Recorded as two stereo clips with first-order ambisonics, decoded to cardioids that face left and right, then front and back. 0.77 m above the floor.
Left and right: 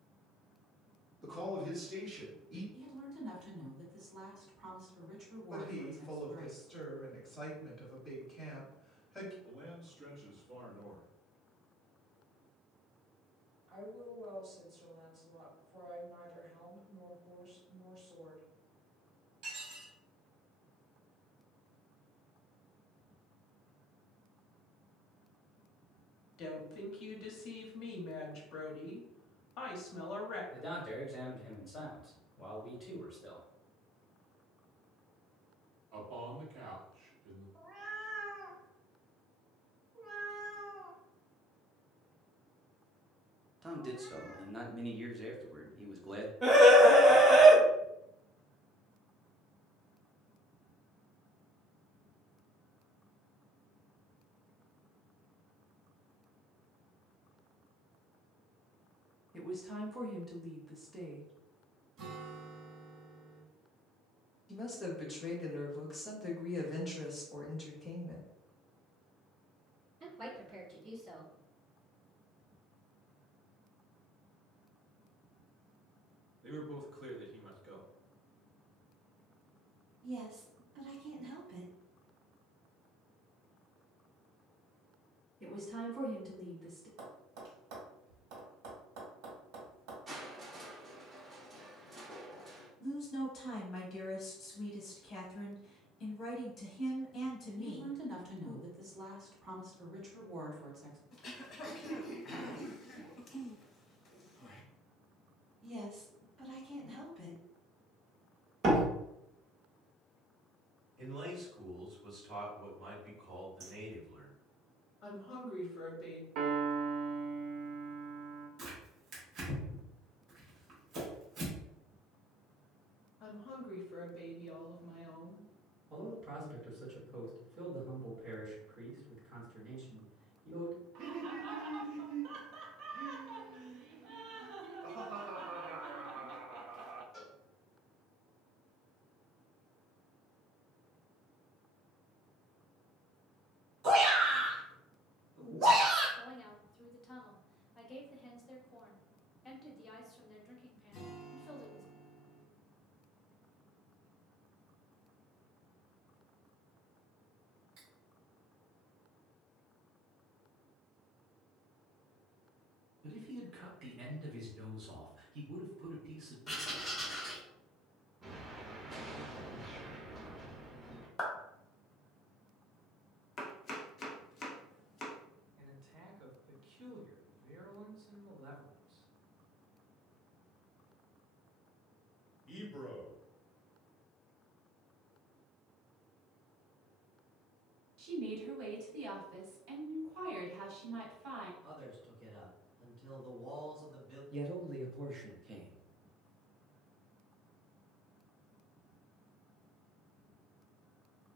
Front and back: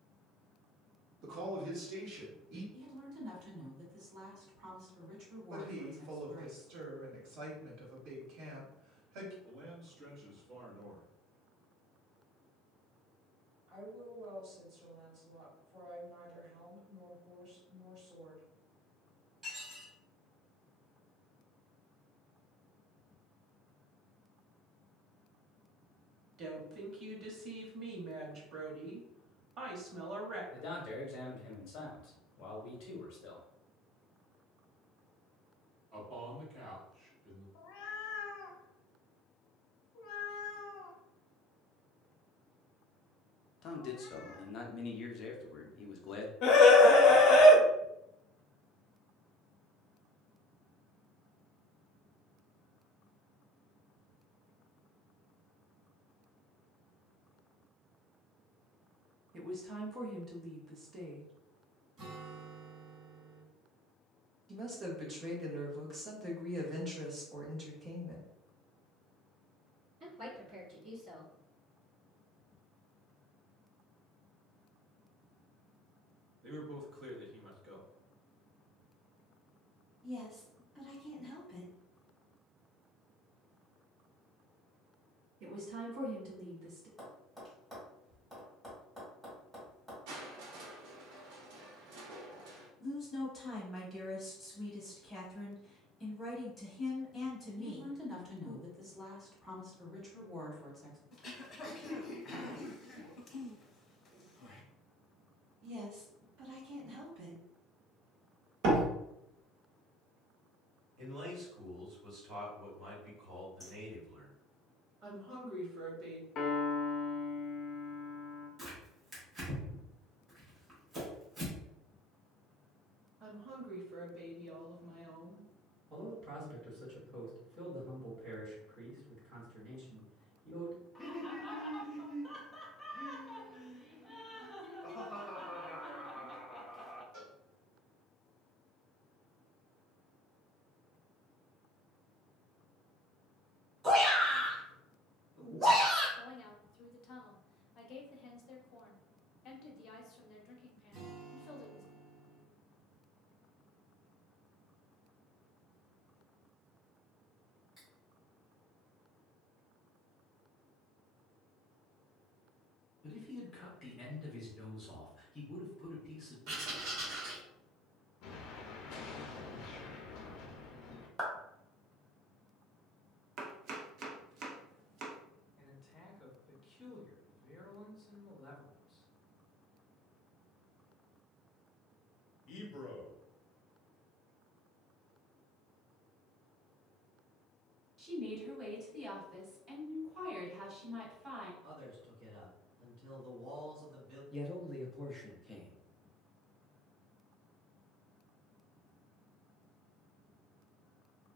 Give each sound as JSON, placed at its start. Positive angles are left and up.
{"t": 1.2, "sound": "a man speaking", "azimuth_deg": -170, "distance_m": 0.8}
{"t": 2.7, "sound": "a woman speaking", "azimuth_deg": -155, "distance_m": 1.8}
{"t": 5.5, "sound": "a woman speaking", "azimuth_deg": 180, "distance_m": 1.2}
{"t": 9.4, "sound": "a man speaking", "azimuth_deg": -125, "distance_m": 1.4}
{"t": 13.7, "sound": "a woman speaking", "azimuth_deg": -150, "distance_m": 1.7}
{"t": 19.4, "sound": "dishes clattering", "azimuth_deg": -105, "distance_m": 1.4}
{"t": 26.4, "sound": "a woman speaking", "azimuth_deg": 130, "distance_m": 0.9}
{"t": 30.5, "sound": "a man speaking", "azimuth_deg": 25, "distance_m": 0.8}
{"t": 35.9, "sound": "a man speaking", "azimuth_deg": -120, "distance_m": 1.2}
{"t": 37.5, "sound": "a cat meowing", "azimuth_deg": -15, "distance_m": 0.6}
{"t": 43.6, "sound": "a man speaking", "azimuth_deg": -20, "distance_m": 0.5}
{"t": 46.4, "sound": "a scream", "azimuth_deg": -10, "distance_m": 0.6}
{"t": 59.3, "sound": "a woman speaking", "azimuth_deg": -170, "distance_m": 0.7}
{"t": 62.0, "sound": "a guitar", "azimuth_deg": -135, "distance_m": 1.2}
{"t": 64.5, "sound": "a woman speaking", "azimuth_deg": 145, "distance_m": 0.7}
{"t": 70.0, "sound": "a woman speaking", "azimuth_deg": -145, "distance_m": 1.4}
{"t": 76.4, "sound": "a man speaking", "azimuth_deg": -135, "distance_m": 0.8}
{"t": 80.0, "sound": "a woman speaking", "azimuth_deg": -95, "distance_m": 0.8}
{"t": 85.4, "sound": "a woman speaking", "azimuth_deg": -170, "distance_m": 1.6}
{"t": 87.0, "sound": "tapping", "azimuth_deg": -95, "distance_m": 1.5}
{"t": 90.1, "sound": "crushing", "azimuth_deg": -165, "distance_m": 0.8}
{"t": 92.8, "sound": "a woman speaking", "azimuth_deg": 65, "distance_m": 0.9}
{"t": 97.6, "sound": "a woman speaking", "azimuth_deg": -100, "distance_m": 0.9}
{"t": 101.1, "sound": "throat clearing", "azimuth_deg": 50, "distance_m": 0.7}
{"t": 105.6, "sound": "a woman speaking", "azimuth_deg": -170, "distance_m": 1.1}
{"t": 108.6, "sound": "a door slam", "azimuth_deg": -145, "distance_m": 1.2}
{"t": 111.0, "sound": "a man speaking", "azimuth_deg": -150, "distance_m": 1.7}
{"t": 113.6, "sound": "a bird", "azimuth_deg": -90, "distance_m": 0.6}
{"t": 115.0, "sound": "a woman speaking", "azimuth_deg": 140, "distance_m": 1.1}
{"t": 116.3, "sound": "a piano", "azimuth_deg": -55, "distance_m": 0.6}
{"t": 118.6, "sound": "tearing paper", "azimuth_deg": -120, "distance_m": 1.1}
{"t": 123.2, "sound": "a woman speaking", "azimuth_deg": 130, "distance_m": 0.8}
{"t": 125.9, "sound": "a man speaking", "azimuth_deg": -145, "distance_m": 1.8}
{"t": 130.9, "sound": "laughter", "azimuth_deg": -85, "distance_m": 0.6}
{"t": 137.1, "sound": "a cowbell", "azimuth_deg": -170, "distance_m": 1.5}
{"t": 143.8, "sound": "a shout", "azimuth_deg": -110, "distance_m": 0.9}
{"t": 146.2, "sound": "a woman speaking", "azimuth_deg": 25, "distance_m": 0.7}
{"t": 150.9, "sound": "a guitar", "azimuth_deg": 130, "distance_m": 1.4}
{"t": 157.8, "sound": "cutlery clinking", "azimuth_deg": -95, "distance_m": 1.3}
{"t": 163.0, "sound": "a man speaking", "azimuth_deg": -55, "distance_m": 0.8}
{"t": 166.5, "sound": "writing", "azimuth_deg": 175, "distance_m": 1.2}
{"t": 168.2, "sound": "an explosion", "azimuth_deg": -15, "distance_m": 0.6}
{"t": 171.2, "sound": "a clap", "azimuth_deg": 105, "distance_m": 0.5}
{"t": 173.4, "sound": "chopping", "azimuth_deg": 150, "distance_m": 0.5}
{"t": 175.6, "sound": "a man speaking", "azimuth_deg": -70, "distance_m": 0.9}
{"t": 182.5, "sound": "a man speaking", "azimuth_deg": 25, "distance_m": 0.7}
{"t": 188.0, "sound": "a woman speaking", "azimuth_deg": -110, "distance_m": 1.5}
{"t": 191.6, "sound": "a man speaking", "azimuth_deg": -150, "distance_m": 1.9}
{"t": 194.3, "sound": "a man speaking", "azimuth_deg": -95, "distance_m": 0.5}